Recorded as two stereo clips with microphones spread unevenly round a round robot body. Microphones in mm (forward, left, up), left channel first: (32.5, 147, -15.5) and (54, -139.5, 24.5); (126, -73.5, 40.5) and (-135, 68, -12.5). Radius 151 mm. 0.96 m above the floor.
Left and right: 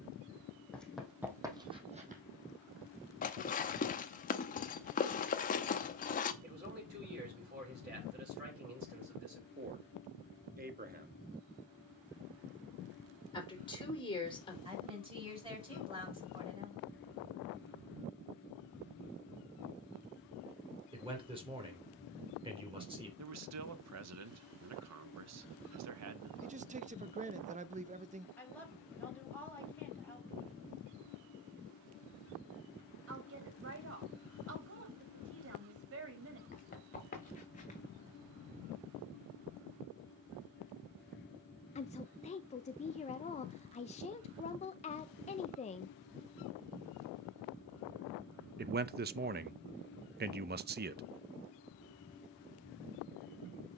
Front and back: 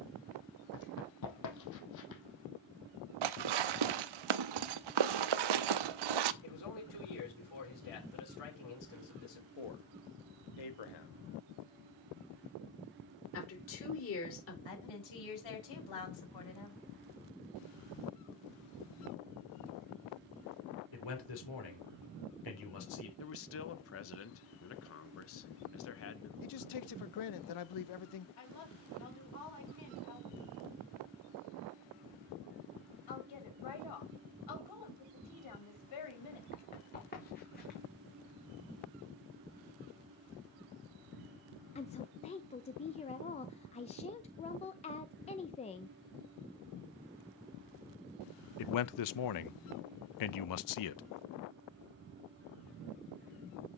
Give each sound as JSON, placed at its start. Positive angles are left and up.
{"t": 0.7, "sound": "running footsteps", "azimuth_deg": 5, "distance_m": 2.5}
{"t": 3.2, "sound": "dishes clattering", "azimuth_deg": 160, "distance_m": 0.6}
{"t": 6.4, "sound": "a man speaking", "azimuth_deg": -20, "distance_m": 6.5}
{"t": 9.6, "sound": "a man speaking", "azimuth_deg": -25, "distance_m": 1.5}
{"t": 13.3, "sound": "a woman speaking", "azimuth_deg": 20, "distance_m": 4.0}
{"t": 14.7, "sound": "a woman speaking", "azimuth_deg": -15, "distance_m": 6.5}
{"t": 20.9, "sound": "a man speaking", "azimuth_deg": -10, "distance_m": 3.5}
{"t": 23.2, "sound": "a man speaking", "azimuth_deg": -70, "distance_m": 0.9}
{"t": 26.4, "sound": "a man speaking", "azimuth_deg": -20, "distance_m": 0.7}
{"t": 28.4, "sound": "a woman speaking", "azimuth_deg": 10, "distance_m": 4.5}
{"t": 33.1, "sound": "a woman speaking", "azimuth_deg": -40, "distance_m": 4.5}
{"t": 36.5, "sound": "running footsteps", "azimuth_deg": 30, "distance_m": 4.5}
{"t": 41.8, "sound": "a woman speaking", "azimuth_deg": 45, "distance_m": 0.5}
{"t": 48.6, "sound": "a man speaking", "azimuth_deg": -30, "distance_m": 0.7}